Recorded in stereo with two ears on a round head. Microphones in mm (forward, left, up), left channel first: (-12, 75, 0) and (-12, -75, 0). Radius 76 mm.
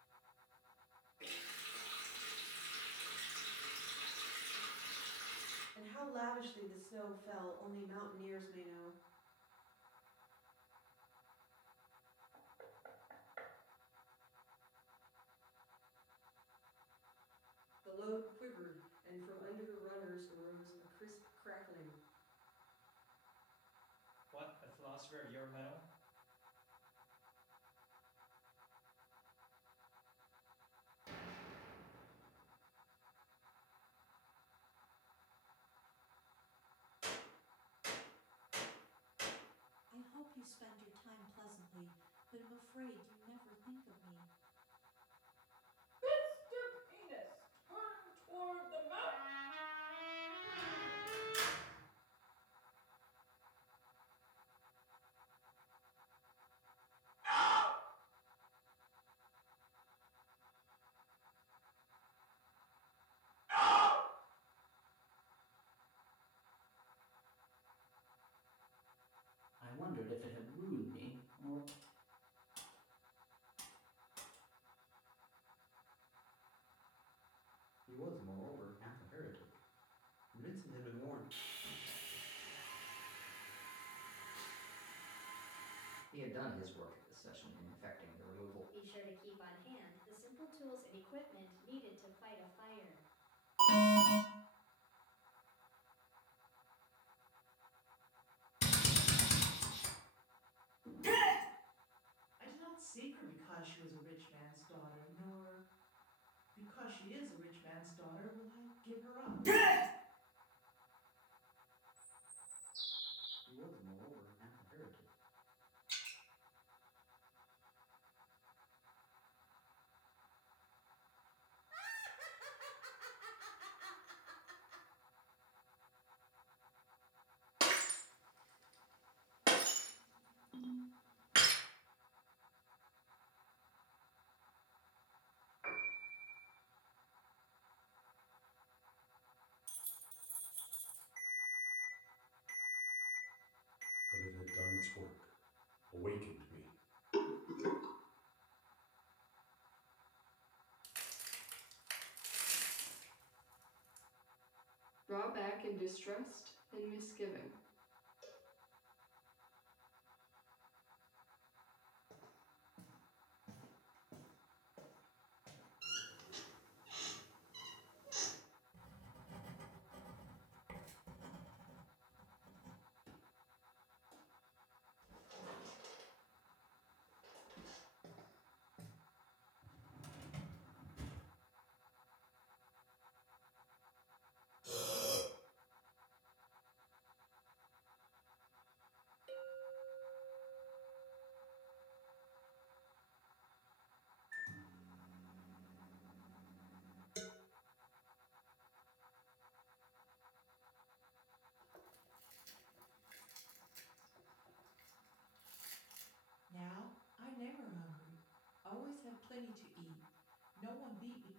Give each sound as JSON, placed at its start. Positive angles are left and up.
{"t": 1.2, "sound": "a running tap", "side_deg": -15, "distance_m": 1.3}
{"t": 5.8, "sound": "a woman speaking", "side_deg": -10, "distance_m": 1.9}
{"t": 12.3, "sound": "knocking", "side_deg": -45, "distance_m": 1.1}
{"t": 17.9, "sound": "a woman speaking", "side_deg": -40, "distance_m": 1.3}
{"t": 24.3, "sound": "a man speaking", "side_deg": -5, "distance_m": 1.4}
{"t": 31.1, "sound": "an explosion", "side_deg": -20, "distance_m": 0.6}
{"t": 37.0, "sound": "a gunshot", "side_deg": -35, "distance_m": 1.5}
{"t": 39.9, "sound": "a woman speaking", "side_deg": -35, "distance_m": 1.0}
{"t": 46.0, "sound": "a shout", "side_deg": -20, "distance_m": 1.3}
{"t": 49.0, "sound": "a trumpet", "side_deg": -40, "distance_m": 1.9}
{"t": 50.4, "sound": "a squeak", "side_deg": -75, "distance_m": 0.9}
{"t": 57.2, "sound": "a scream", "side_deg": 0, "distance_m": 1.3}
{"t": 63.5, "sound": "a scream", "side_deg": -10, "distance_m": 1.1}
{"t": 69.6, "sound": "a man speaking", "side_deg": 15, "distance_m": 1.1}
{"t": 71.7, "sound": "typing on a keyboard", "side_deg": 0, "distance_m": 1.7}
{"t": 77.9, "sound": "a man speaking", "side_deg": 15, "distance_m": 0.8}
{"t": 81.3, "sound": "sawing", "side_deg": -35, "distance_m": 0.9}
{"t": 86.1, "sound": "a man speaking", "side_deg": -35, "distance_m": 1.1}
{"t": 88.7, "sound": "a woman speaking", "side_deg": 15, "distance_m": 0.9}
{"t": 93.6, "sound": "an alarm", "side_deg": -25, "distance_m": 1.3}
{"t": 98.6, "sound": "a drill", "side_deg": 40, "distance_m": 0.7}
{"t": 100.8, "sound": "a shout", "side_deg": 5, "distance_m": 1.9}
{"t": 102.4, "sound": "a woman speaking", "side_deg": 10, "distance_m": 1.0}
{"t": 109.3, "sound": "a shout", "side_deg": -20, "distance_m": 1.3}
{"t": 112.0, "sound": "a bird", "side_deg": -20, "distance_m": 1.2}
{"t": 113.5, "sound": "a man speaking", "side_deg": -20, "distance_m": 1.0}
{"t": 115.9, "sound": "dripping", "side_deg": -10, "distance_m": 2.0}
{"t": 121.7, "sound": "laughter", "side_deg": -40, "distance_m": 1.1}
{"t": 127.6, "sound": "breaking glass", "side_deg": -30, "distance_m": 0.9}
{"t": 130.5, "sound": "a ringtone", "side_deg": -5, "distance_m": 0.5}
{"t": 135.6, "sound": "a piano", "side_deg": 5, "distance_m": 1.3}
{"t": 139.7, "sound": "keys jangling", "side_deg": -60, "distance_m": 1.0}
{"t": 141.2, "sound": "a ringtone", "side_deg": -30, "distance_m": 1.7}
{"t": 144.1, "sound": "a man speaking", "side_deg": 20, "distance_m": 1.0}
{"t": 147.1, "sound": "a rattle", "side_deg": 60, "distance_m": 0.7}
{"t": 150.8, "sound": "a crack", "side_deg": -75, "distance_m": 0.9}
{"t": 155.1, "sound": "a woman speaking", "side_deg": 10, "distance_m": 0.8}
{"t": 158.2, "sound": "a cowbell", "side_deg": 0, "distance_m": 1.0}
{"t": 162.1, "sound": "footsteps", "side_deg": -60, "distance_m": 1.0}
{"t": 165.8, "sound": "a squeak", "side_deg": -35, "distance_m": 1.1}
{"t": 168.7, "sound": "writing", "side_deg": -45, "distance_m": 0.6}
{"t": 173.1, "sound": "an explosion", "side_deg": -30, "distance_m": 1.9}
{"t": 175.0, "sound": "a squeak", "side_deg": -35, "distance_m": 0.8}
{"t": 178.0, "sound": "footsteps", "side_deg": -65, "distance_m": 0.9}
{"t": 179.6, "sound": "a cupboard door", "side_deg": -35, "distance_m": 1.2}
{"t": 184.6, "sound": "breathing", "side_deg": 0, "distance_m": 1.9}
{"t": 189.3, "sound": "a clink", "side_deg": -30, "distance_m": 0.8}
{"t": 194.3, "sound": "a microwave", "side_deg": -20, "distance_m": 1.0}
{"t": 197.2, "sound": "a man speaking", "side_deg": -15, "distance_m": 0.7}
{"t": 201.6, "sound": "chewing", "side_deg": -20, "distance_m": 0.6}
{"t": 206.5, "sound": "a woman speaking", "side_deg": 20, "distance_m": 1.2}